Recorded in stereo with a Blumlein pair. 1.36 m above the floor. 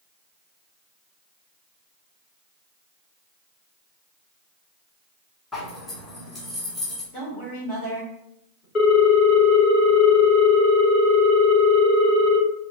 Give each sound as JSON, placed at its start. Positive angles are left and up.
{"t": 5.5, "sound": "a zipper", "azimuth_deg": 15, "distance_m": 1.8}
{"t": 7.1, "sound": "a man speaking", "azimuth_deg": 35, "distance_m": 1.7}
{"t": 8.8, "sound": "a ringtone", "azimuth_deg": 25, "distance_m": 1.0}